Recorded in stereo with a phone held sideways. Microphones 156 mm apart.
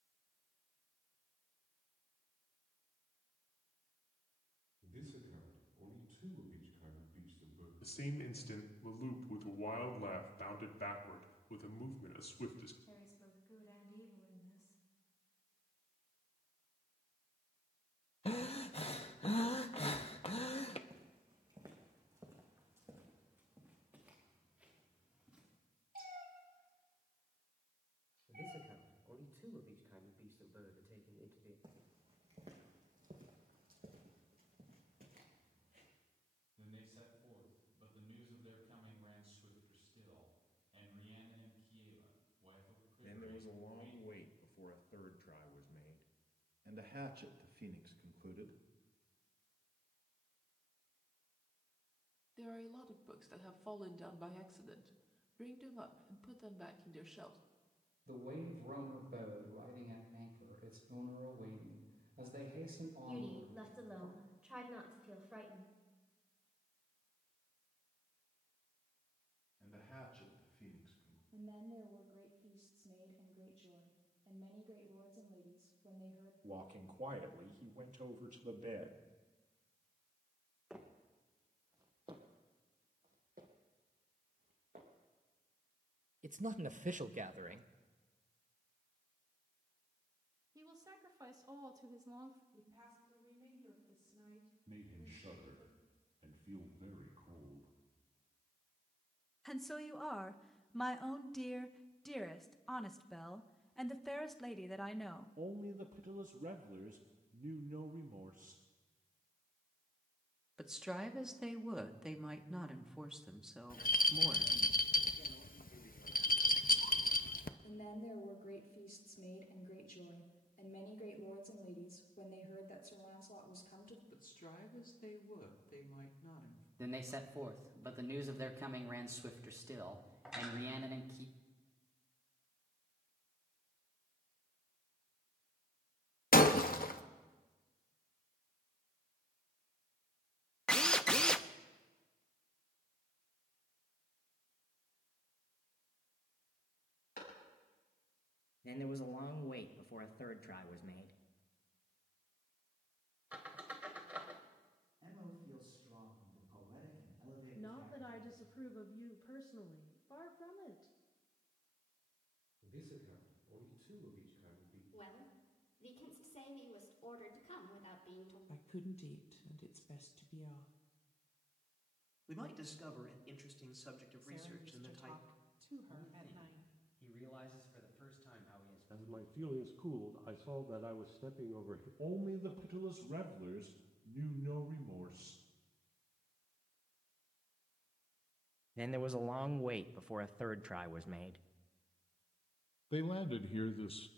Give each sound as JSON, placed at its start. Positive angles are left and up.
{"t": 4.8, "sound": "a man speaking", "side_deg": -60, "distance_m": 8.5}
{"t": 7.8, "sound": "a man speaking", "side_deg": 80, "distance_m": 2.5}
{"t": 12.9, "sound": "a woman speaking", "side_deg": 20, "distance_m": 6.0}
{"t": 18.2, "sound": "breathing", "side_deg": 40, "distance_m": 0.8}
{"t": 20.9, "sound": "footsteps", "side_deg": -40, "distance_m": 2.5}
{"t": 25.9, "sound": "a cat meowing", "side_deg": -85, "distance_m": 4.5}
{"t": 28.3, "sound": "a man speaking", "side_deg": -15, "distance_m": 4.5}
{"t": 31.6, "sound": "footsteps", "side_deg": -30, "distance_m": 3.5}
{"t": 36.6, "sound": "a man speaking", "side_deg": -45, "distance_m": 6.5}
{"t": 43.0, "sound": "a man speaking", "side_deg": 85, "distance_m": 1.4}
{"t": 46.6, "sound": "a man speaking", "side_deg": -80, "distance_m": 1.4}
{"t": 52.4, "sound": "a woman speaking", "side_deg": -5, "distance_m": 1.6}
{"t": 58.1, "sound": "a man speaking", "side_deg": -80, "distance_m": 5.0}
{"t": 63.1, "sound": "a woman speaking", "side_deg": -5, "distance_m": 5.0}
{"t": 69.6, "sound": "a man speaking", "side_deg": 5, "distance_m": 7.5}
{"t": 71.3, "sound": "a woman speaking", "side_deg": -35, "distance_m": 1.9}
{"t": 76.4, "sound": "a man speaking", "side_deg": -50, "distance_m": 1.8}
{"t": 80.7, "sound": "footsteps", "side_deg": -5, "distance_m": 3.0}
{"t": 86.2, "sound": "a man speaking", "side_deg": -55, "distance_m": 0.8}
{"t": 90.5, "sound": "a woman speaking", "side_deg": -25, "distance_m": 1.3}
{"t": 92.5, "sound": "a woman speaking", "side_deg": -25, "distance_m": 4.5}
{"t": 94.7, "sound": "a man speaking", "side_deg": -45, "distance_m": 1.9}
{"t": 99.5, "sound": "a woman speaking", "side_deg": 0, "distance_m": 0.9}
{"t": 105.4, "sound": "a man speaking", "side_deg": -55, "distance_m": 1.0}
{"t": 110.6, "sound": "a woman speaking", "side_deg": -5, "distance_m": 1.3}
{"t": 113.7, "sound": "a rattle", "side_deg": 65, "distance_m": 0.6}
{"t": 117.6, "sound": "a woman speaking", "side_deg": 65, "distance_m": 3.0}
{"t": 124.1, "sound": "a woman speaking", "side_deg": 60, "distance_m": 1.7}
{"t": 126.8, "sound": "a man speaking", "side_deg": -20, "distance_m": 1.6}
{"t": 130.2, "sound": "cutlery clinking", "side_deg": -5, "distance_m": 5.0}
{"t": 136.3, "sound": "breaking glass", "side_deg": 65, "distance_m": 0.8}
{"t": 140.7, "sound": "a drill", "side_deg": 5, "distance_m": 0.5}
{"t": 147.2, "sound": "a clap", "side_deg": 75, "distance_m": 7.5}
{"t": 148.6, "sound": "a man speaking", "side_deg": 85, "distance_m": 1.1}
{"t": 153.3, "sound": "a squeak", "side_deg": -10, "distance_m": 1.9}
{"t": 155.0, "sound": "a man speaking", "side_deg": -35, "distance_m": 9.0}
{"t": 157.6, "sound": "a woman speaking", "side_deg": 25, "distance_m": 1.0}
{"t": 162.6, "sound": "a man speaking", "side_deg": -75, "distance_m": 4.0}
{"t": 164.9, "sound": "a woman speaking", "side_deg": 50, "distance_m": 3.5}
{"t": 168.5, "sound": "a woman speaking", "side_deg": 45, "distance_m": 0.9}
{"t": 172.3, "sound": "a man speaking", "side_deg": 0, "distance_m": 2.0}
{"t": 174.2, "sound": "a woman speaking", "side_deg": -35, "distance_m": 1.8}
{"t": 175.9, "sound": "a man speaking", "side_deg": 10, "distance_m": 6.0}
{"t": 178.9, "sound": "a man speaking", "side_deg": -20, "distance_m": 0.8}
{"t": 182.0, "sound": "a man speaking", "side_deg": -80, "distance_m": 1.1}
{"t": 188.8, "sound": "a man speaking", "side_deg": -5, "distance_m": 0.5}
{"t": 192.9, "sound": "a man speaking", "side_deg": 35, "distance_m": 0.6}